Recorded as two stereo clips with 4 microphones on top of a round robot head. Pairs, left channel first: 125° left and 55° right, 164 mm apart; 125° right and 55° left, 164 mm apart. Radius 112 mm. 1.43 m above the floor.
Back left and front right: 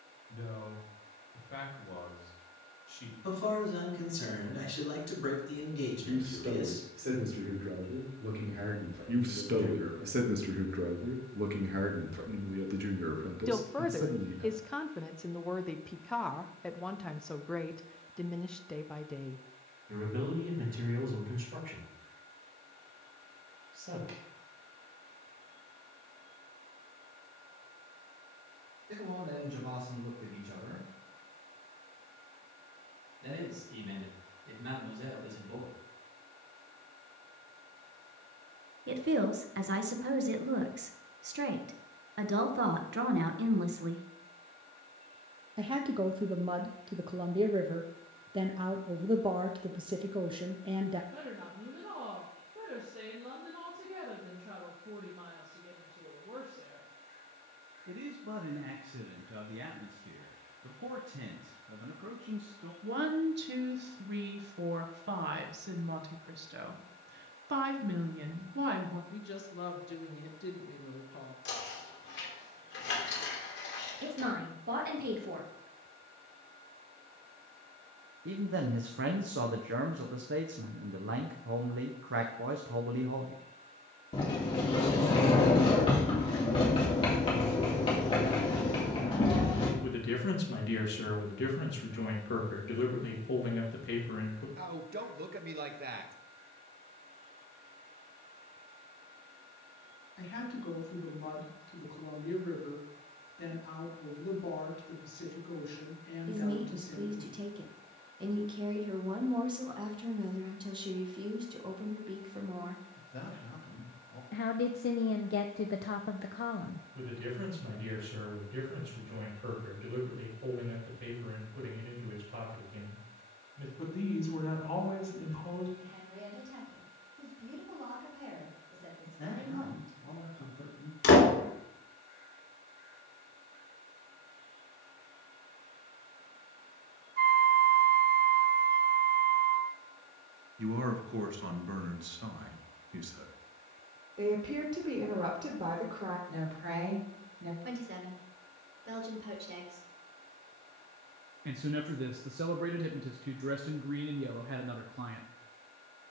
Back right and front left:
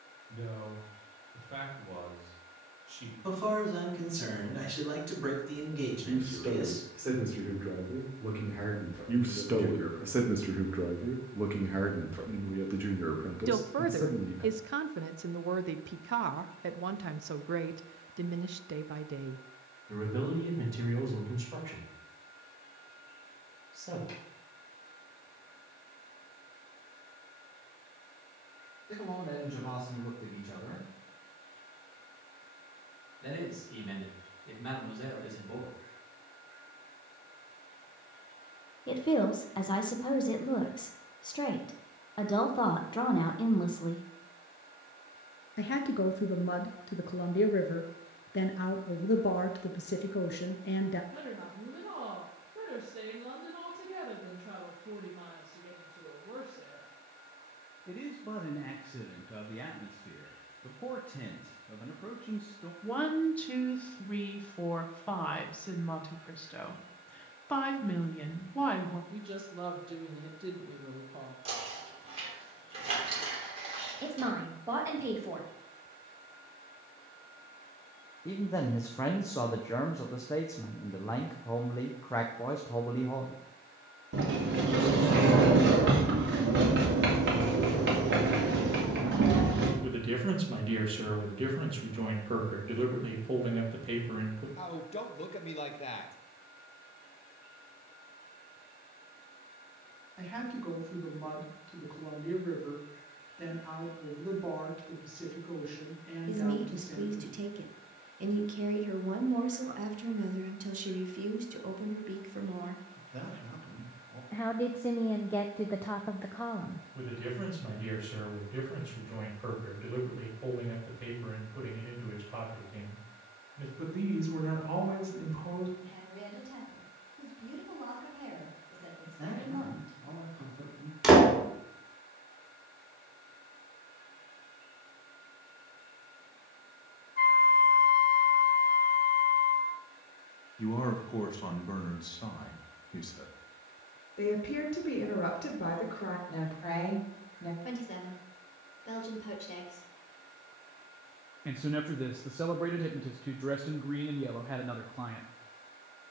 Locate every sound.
0.3 s a man speaking: 100° left, 3.5 m
3.2 s a man speaking: 130° left, 6 m
6.0 s a man speaking: 25° right, 4.5 m
9.1 s a man speaking: 25° right, 1.6 m
13.5 s a woman speaking: 40° left, 0.7 m
19.9 s a man speaking: 15° right, 3 m
24.1 s tapping: 60° right, 2.5 m
28.9 s a man speaking: 60° right, 4 m
33.2 s a man speaking: 40° right, 4.5 m
38.9 s a woman speaking: 65° right, 1.2 m
45.6 s a woman speaking: 115° right, 0.7 m
51.1 s a woman speaking: 5° right, 1.6 m
57.9 s a man speaking: 45° right, 1.0 m
62.8 s a woman speaking: 45° right, 1.4 m
69.1 s a woman speaking: 110° left, 2.0 m
71.5 s knocking: 110° left, 3 m
74.0 s a woman speaking: 20° right, 2.0 m
78.2 s a man speaking: 55° right, 0.8 m
84.1 s a sliding door: 65° left, 3 m
89.8 s a man speaking: 110° left, 2.5 m
94.6 s a man speaking: 75° right, 1.2 m
100.2 s a woman speaking: 135° left, 4 m
106.3 s a woman speaking: 10° left, 1.5 m
113.0 s a man speaking: 100° left, 3 m
114.3 s a woman speaking: 155° left, 0.6 m
116.9 s a man speaking: 30° right, 5.5 m
123.8 s a woman speaking: 75° left, 4 m
125.8 s a woman speaking: 5° right, 3.5 m
129.0 s a man speaking: 125° left, 3.5 m
131.0 s a door slam: 140° left, 2.5 m
137.2 s a flute: 85° right, 0.5 m
140.6 s a man speaking: 60° right, 1.1 m
144.2 s a woman speaking: 100° right, 1.5 m
146.3 s a woman speaking: 65° right, 2.5 m
147.6 s a woman speaking: 80° right, 2 m
151.4 s a man speaking: 30° right, 0.7 m